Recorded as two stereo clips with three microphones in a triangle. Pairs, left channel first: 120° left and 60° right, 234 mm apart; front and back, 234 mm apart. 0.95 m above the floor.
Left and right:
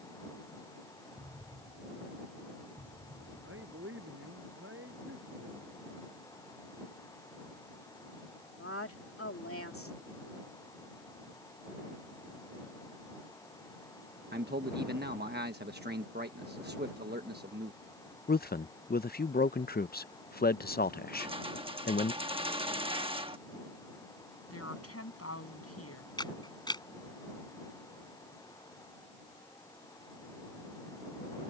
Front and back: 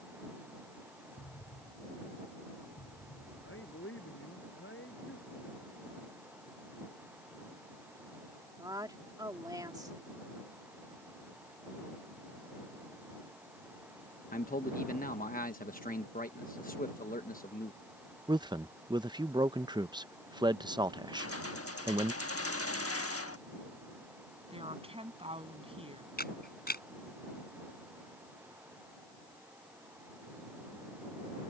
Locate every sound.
1.2 s an explosion: 10° right
3.4 s a man speaking: 30° right
8.6 s a woman speaking: 105° left
14.3 s a man speaking: 40° right
18.3 s a man speaking: 120° left
21.1 s keys jangling: 10° left
24.5 s a woman speaking: 115° left
26.2 s a camera shutter: 45° left